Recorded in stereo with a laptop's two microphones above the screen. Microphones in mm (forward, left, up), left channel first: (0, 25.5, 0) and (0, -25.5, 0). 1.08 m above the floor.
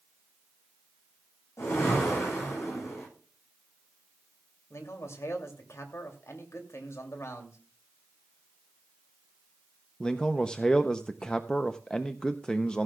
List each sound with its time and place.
1.6 s a whoosh: 85° left, 9.5 m
4.7 s a man speaking: 80° left, 2.5 m
10.0 s a man speaking: 20° left (ahead or behind), 0.5 m